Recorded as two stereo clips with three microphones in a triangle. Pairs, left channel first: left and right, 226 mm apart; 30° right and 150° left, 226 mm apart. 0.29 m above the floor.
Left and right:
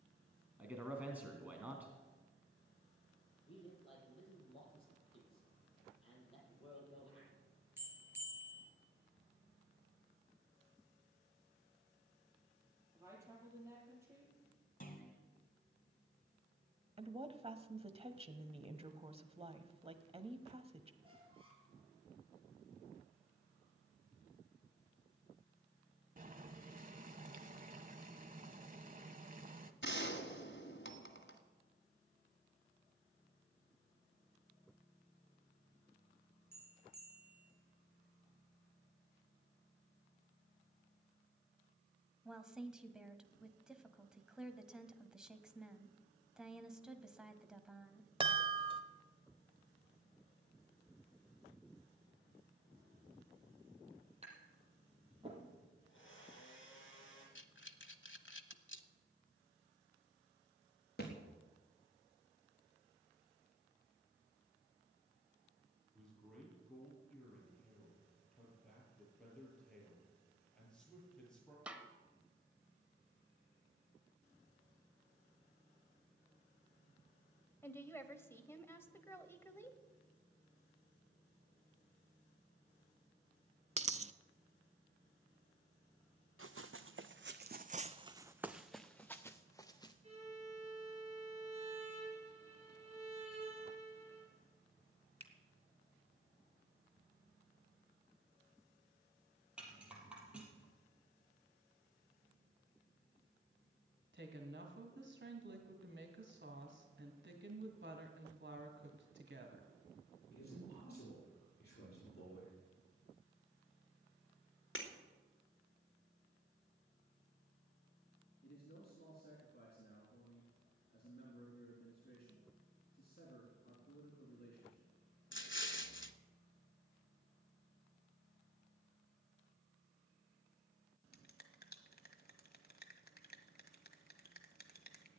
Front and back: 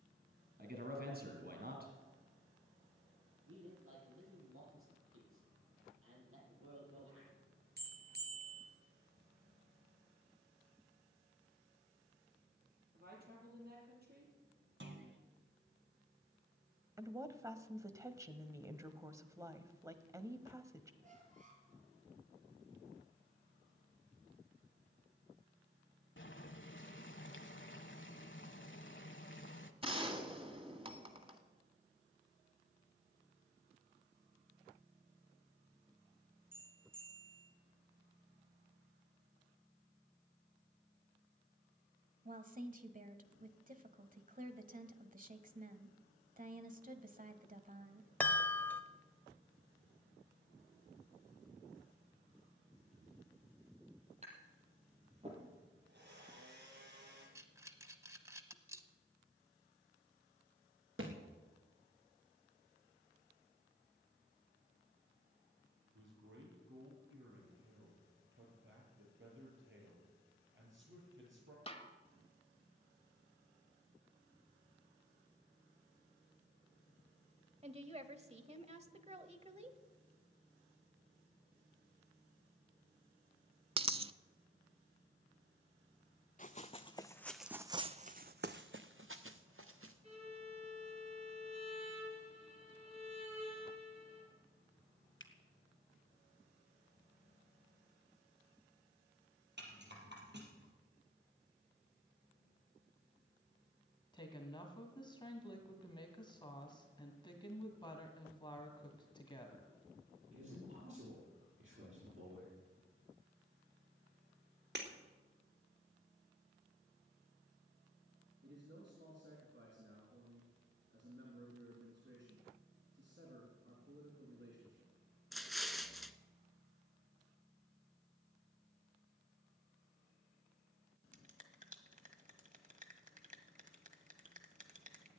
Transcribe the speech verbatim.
I get a rough answer, do I not? We live like little modest kids, and that world go in. Have I traveled in that country? And what fastens attention in the intercourse of life, like any passage? While Saint Hubert with difficulty cleared the tent of the Sheikh's men, Diana stood beside the divan. Whose great gold earring held tugged back the feathered tail, and swift had sprung. And do you ever see him? Asked the girl eagerly. Take enough of the strained liquid to make a sauce and thicken with butter and flour cooked together. It's impossible, shrugs the boy. It is no small sacrifice now for me, as a member of your administration, to sever our political relationship.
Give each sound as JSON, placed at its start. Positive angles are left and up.
{"t": 0.6, "sound": "a man speaking", "azimuth_deg": -170, "distance_m": 2.5}
{"t": 3.5, "sound": "a man speaking", "azimuth_deg": 155, "distance_m": 8.5}
{"t": 7.8, "sound": "a bell", "azimuth_deg": -170, "distance_m": 4.0}
{"t": 12.9, "sound": "a woman speaking", "azimuth_deg": -165, "distance_m": 7.5}
{"t": 14.8, "sound": "a clunk", "azimuth_deg": 135, "distance_m": 2.5}
{"t": 17.0, "sound": "a woman speaking", "azimuth_deg": -140, "distance_m": 1.2}
{"t": 21.0, "sound": "a squeak", "azimuth_deg": -155, "distance_m": 3.5}
{"t": 26.2, "sound": "boiling", "azimuth_deg": -45, "distance_m": 1.1}
{"t": 29.8, "sound": "a gunshot", "azimuth_deg": 90, "distance_m": 1.7}
{"t": 36.5, "sound": "a bell", "azimuth_deg": -130, "distance_m": 4.5}
{"t": 42.2, "sound": "a woman speaking", "azimuth_deg": -175, "distance_m": 1.4}
{"t": 48.2, "sound": "a chime", "azimuth_deg": -100, "distance_m": 1.3}
{"t": 54.2, "sound": "tapping", "azimuth_deg": -150, "distance_m": 5.0}
{"t": 55.9, "sound": "a blender", "azimuth_deg": 115, "distance_m": 9.0}
{"t": 57.4, "sound": "breathing", "azimuth_deg": 75, "distance_m": 1.0}
{"t": 61.0, "sound": "a thud", "azimuth_deg": 130, "distance_m": 4.5}
{"t": 65.9, "sound": "a man speaking", "azimuth_deg": 175, "distance_m": 7.5}
{"t": 71.7, "sound": "a snare drum", "azimuth_deg": -10, "distance_m": 1.5}
{"t": 77.6, "sound": "a woman speaking", "azimuth_deg": 155, "distance_m": 1.2}
{"t": 83.8, "sound": "a dropped coin", "azimuth_deg": -145, "distance_m": 0.5}
{"t": 86.4, "sound": "running footsteps", "azimuth_deg": -85, "distance_m": 1.1}
{"t": 90.0, "sound": "a violin", "azimuth_deg": -150, "distance_m": 6.0}
{"t": 95.2, "sound": "a finger snap", "azimuth_deg": -30, "distance_m": 3.0}
{"t": 99.6, "sound": "a rattle", "azimuth_deg": -175, "distance_m": 4.5}
{"t": 104.1, "sound": "a woman speaking", "azimuth_deg": -95, "distance_m": 2.0}
{"t": 110.3, "sound": "a man speaking", "azimuth_deg": 130, "distance_m": 7.5}
{"t": 114.8, "sound": "breaking glass", "azimuth_deg": 115, "distance_m": 3.5}
{"t": 118.4, "sound": "a man speaking", "azimuth_deg": 125, "distance_m": 3.5}
{"t": 125.3, "sound": "an explosion", "azimuth_deg": 60, "distance_m": 0.8}
{"t": 131.1, "sound": "a finger snap", "azimuth_deg": 115, "distance_m": 1.4}